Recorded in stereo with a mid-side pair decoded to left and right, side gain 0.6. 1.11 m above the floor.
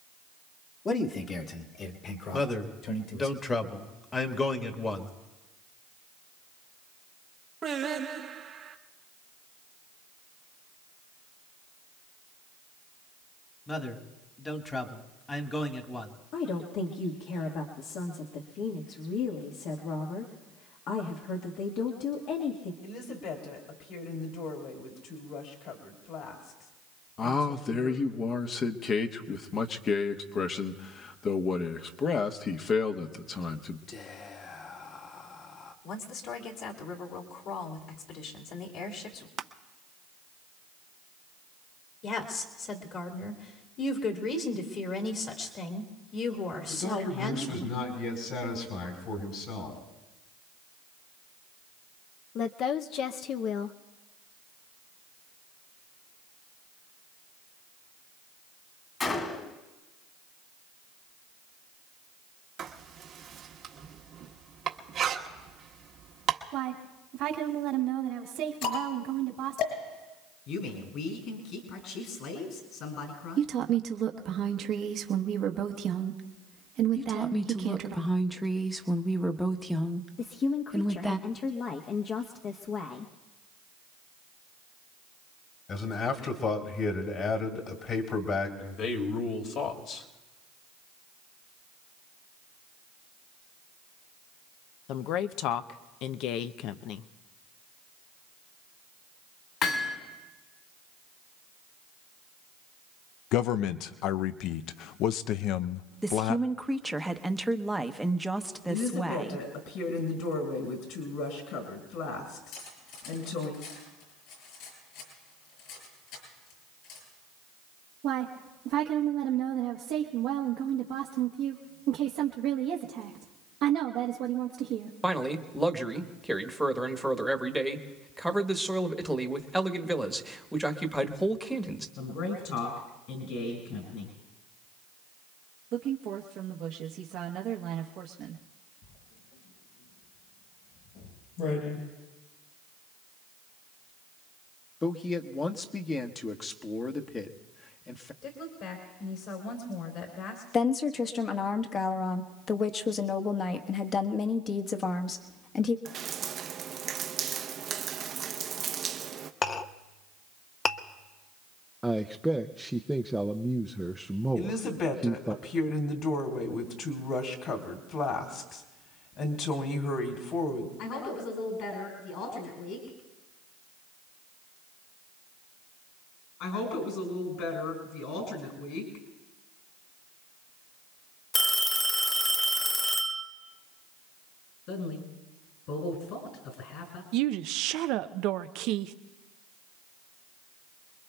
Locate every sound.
0.8 s a man speaking: 40° left, 1.4 m; by 3.3 s 65° left, 3 m
2.3 s a man speaking: 25° left, 1.5 m
7.6 s singing: 40° right, 0.9 m
13.7 s a man speaking: 20° left, 1.6 m
16.3 s a woman speaking: 65° left, 1.5 m
22.8 s a woman speaking: 65° left, 3 m
27.2 s a man speaking: 40° left, 1.0 m
33.9 s whispering: 40° left, 1.4 m
35.8 s a woman speaking: 70° left, 3 m
39.4 s crushing: 40° right, 0.6 m
42.0 s a woman speaking: 50° left, 2 m
46.7 s a man speaking: 65° left, 4 m
52.4 s a woman speaking: 55° left, 0.5 m
59.0 s a gunshot: 35° left, 1.9 m
62.6 s writing: 50° right, 1.3 m
66.5 s a woman speaking: 70° right, 2.5 m
68.6 s ticking: 70° left, 7 m
70.5 s a man speaking: 65° left, 4.5 m
73.4 s a woman speaking: 55° right, 1.1 m
77.0 s a woman speaking: straight ahead, 1.0 m
80.2 s a woman speaking: 45° left, 1.1 m
85.7 s a man speaking: 45° left, 2 m
88.6 s a man speaking: 60° left, 2 m
94.9 s a woman speaking: 65° left, 0.6 m
99.6 s hammering: 60° left, 2.5 m
103.3 s a man speaking: 65° left, 0.5 m
106.0 s a woman speaking: 5° right, 0.9 m
108.7 s a woman speaking: 70° left, 6 m
112.5 s cutlery clinking: 70° left, 6.5 m
118.0 s a woman speaking: 70° right, 1.2 m
125.0 s a man speaking: straight ahead, 1.3 m
132.0 s a woman speaking: 65° left, 4.5 m
135.7 s a woman speaking: 60° right, 1.0 m
138.8 s writing: 65° left, 5 m
144.8 s a man speaking: 25° left, 1.1 m
148.2 s a woman speaking: 65° left, 3 m
150.5 s a woman speaking: 40° left, 1.2 m
155.8 s dripping: 45° right, 0.8 m
159.4 s a clink: 35° left, 0.7 m
161.8 s a man speaking: 5° right, 0.5 m
164.3 s a woman speaking: 50° left, 2.5 m
170.8 s a woman speaking: 65° left, 5 m
176.4 s a woman speaking: 70° left, 6 m
181.3 s a phone ringing: 15° left, 1.4 m
184.7 s a man speaking: 70° left, 6 m
187.1 s a woman speaking: 70° right, 0.6 m